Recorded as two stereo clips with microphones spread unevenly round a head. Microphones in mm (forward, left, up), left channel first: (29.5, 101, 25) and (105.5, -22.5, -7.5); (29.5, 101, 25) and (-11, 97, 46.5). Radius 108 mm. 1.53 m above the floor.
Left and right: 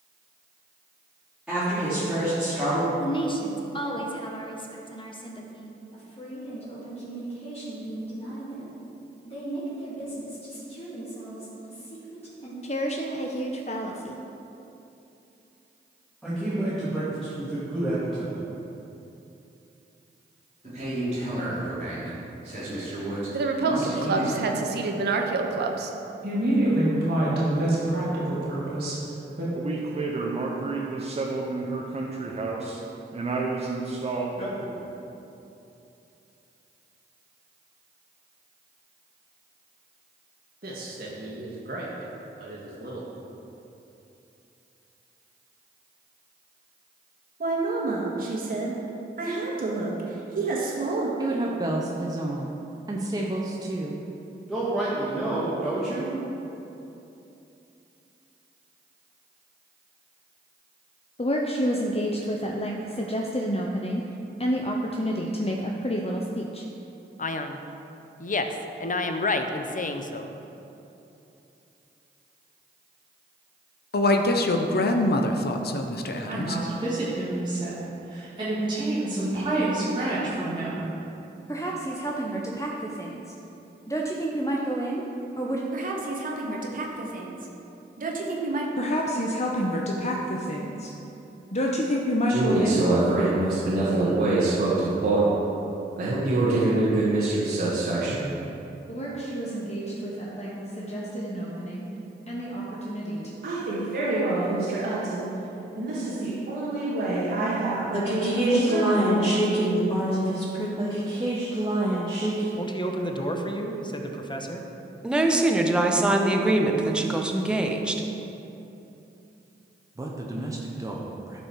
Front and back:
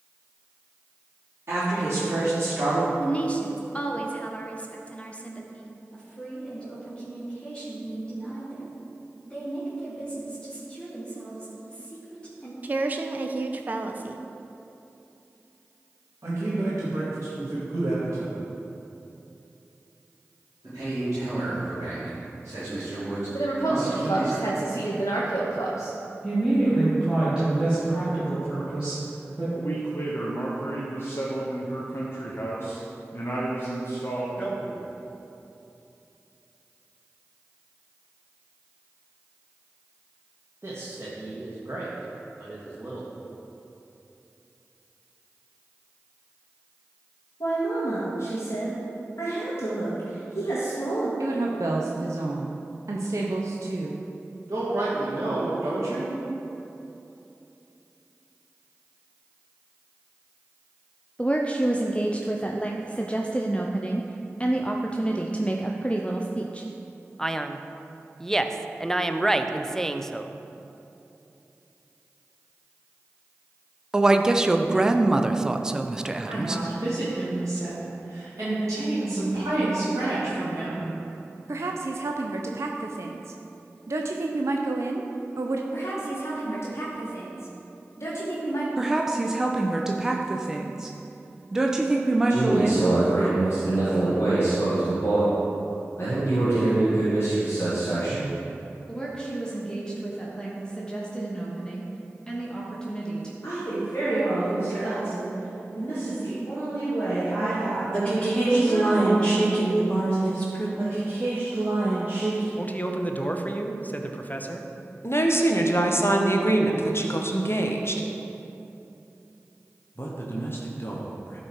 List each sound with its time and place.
1.5 s a woman speaking: 145° right, 3 m
3.0 s a woman speaking: 65° left, 1.5 m
5.9 s a woman speaking: 75° left, 2 m
12.6 s a woman speaking: 165° left, 0.6 m
16.2 s a man speaking: 150° right, 1.9 m
20.6 s a man speaking: 120° right, 3.5 m
23.3 s a woman speaking: 55° right, 0.9 m
26.2 s a woman speaking: 90° right, 2 m
29.6 s a man speaking: 15° right, 1.0 m
34.4 s a man speaking: 75° left, 2 m
40.6 s a man speaking: 110° right, 1.3 m
47.4 s a woman speaking: 30° right, 1.9 m
51.2 s a woman speaking: 130° right, 0.7 m
54.5 s a man speaking: 150° right, 1.5 m
61.2 s a woman speaking: 70° left, 0.6 m
67.2 s a man speaking: 90° left, 0.7 m
73.9 s a woman speaking: 110° left, 0.7 m
76.3 s a woman speaking: 125° right, 2.5 m
81.5 s a woman speaking: 160° right, 0.6 m
85.7 s a woman speaking: 30° right, 1.3 m
88.8 s a woman speaking: 135° left, 0.6 m
92.3 s a man speaking: 45° right, 1.7 m
98.9 s a woman speaking: 85° left, 1.4 m
103.4 s a woman speaking: 50° right, 1.8 m
107.9 s a woman speaking: 70° left, 3 m
110.8 s a woman speaking: 135° right, 0.6 m
112.6 s a man speaking: 65° left, 1.0 m
115.0 s a woman speaking: 25° left, 1.1 m
120.0 s a man speaking: 10° left, 1.1 m